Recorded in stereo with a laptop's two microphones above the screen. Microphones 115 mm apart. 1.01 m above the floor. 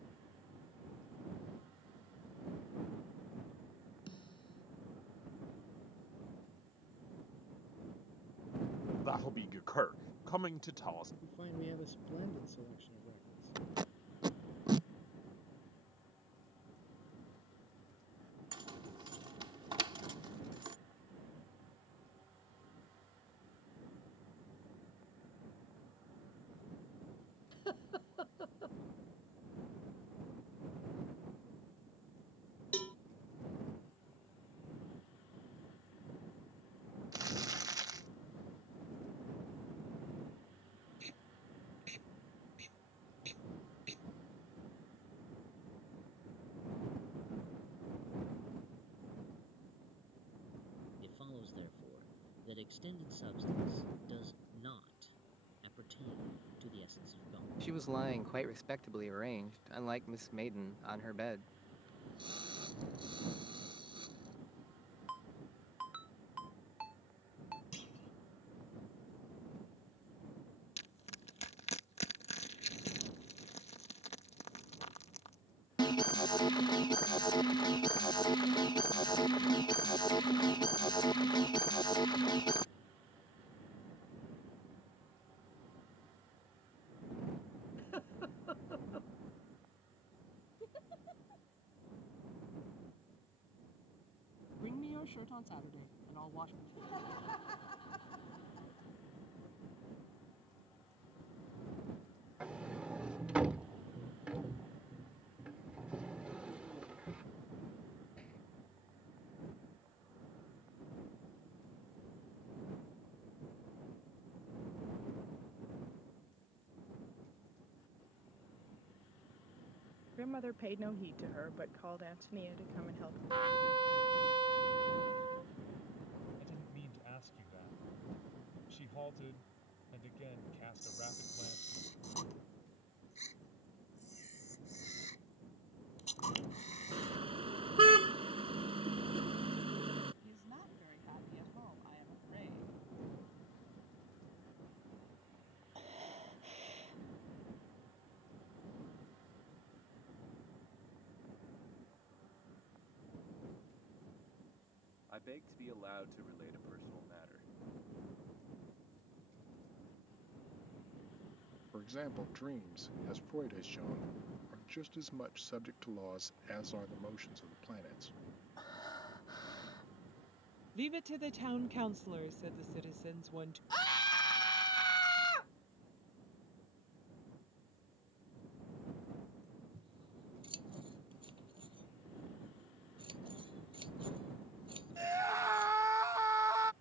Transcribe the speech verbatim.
That'll be Kirk, coming to tell us. We find we have a splendid selection of records. Follows, therefore, that extended substance does not appertain to the essence of God. She was lying quite respectably arranged, unlike Miss Maiden on her bed. Bring me your shirt on Saturday, and I'll wash it. Grandmother paid no heed to her, but called Antonia to come and help her. I didn't mean to ask you that. She halted, and again cast a rapid glance. He's not very happy at home, I am afraid. I beg to be allowed to relate a personal matter. For example, dreams, as Freud has shown, are just as much subject to laws as are the motions of the planets. Leave it to the town councilor, said the citizens one to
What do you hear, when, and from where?
4.1 s a snare drum: 45° left (ahead or behind)
9.1 s a man speaking: 30° left (ahead or behind)
11.2 s a man speaking: 70° left (ahead or behind)
13.6 s tape being pulled: 35° right (ahead or behind)
18.5 s keys jangling: 45° right (ahead or behind)
27.5 s laughter: 40° left (ahead or behind)
32.7 s a cowbell: 15° left (ahead or behind)
37.1 s crumpling: 30° right (ahead or behind)
41.0 s tape being pulled: 70° right (ahead or behind)
51.0 s a man speaking: 55° right (ahead or behind)
57.6 s a man speaking: centre (ahead or behind)
61.9 s a splash: 40° right (ahead or behind)
65.1 s a ringtone: 10° right (ahead or behind)
67.7 s a clunk: 70° left (ahead or behind)
70.8 s crushing: 65° left (ahead or behind)
75.8 s an alarm: 35° left (ahead or behind)
87.8 s laughter: 20° left (ahead or behind)
90.6 s a giggle: 40° left (ahead or behind)
94.6 s a woman speaking: 55° left (ahead or behind)
96.6 s laughter: 55° left (ahead or behind)
102.4 s a sliding door: 10° right (ahead or behind)
108.2 s a door slam: 10° left (ahead or behind)
120.2 s a woman speaking: 20° right (ahead or behind)
123.3 s a trumpet: 40° right (ahead or behind)
126.4 s a man speaking: 75° left (ahead or behind)
130.8 s a camera shutter: 75° left (ahead or behind)
136.9 s a car horn: 50° right (ahead or behind)
140.2 s a woman speaking: 70° right (ahead or behind)
145.8 s breathing: 65° right (ahead or behind)
155.1 s a man speaking: 25° right (ahead or behind)
161.7 s a man speaking: 5° right (ahead or behind)
168.6 s breathing: 35° left (ahead or behind)
170.8 s a woman speaking: 65° right (ahead or behind)
173.7 s a scream: 35° left (ahead or behind)
179.7 s scissors: 45° right (ahead or behind)
185.0 s a scream: 25° right (ahead or behind)